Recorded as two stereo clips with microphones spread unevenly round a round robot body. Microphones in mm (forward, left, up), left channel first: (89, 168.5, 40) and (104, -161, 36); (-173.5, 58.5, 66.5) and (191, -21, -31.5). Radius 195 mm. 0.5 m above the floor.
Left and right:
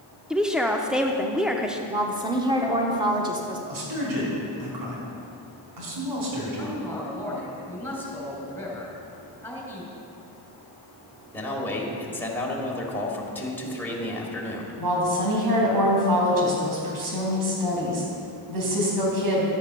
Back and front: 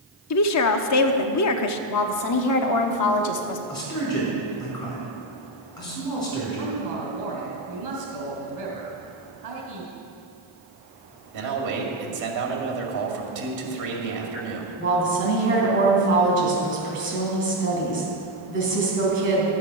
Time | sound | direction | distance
0.3 | a woman speaking | 170° right | 0.7 m
1.9 | a woman speaking | 160° right | 1.1 m
3.7 | a man speaking | 110° right | 4.5 m
6.6 | a man speaking | 10° left | 4 m
11.3 | a man speaking | 10° left | 2 m
14.8 | a woman speaking | 75° right | 3.5 m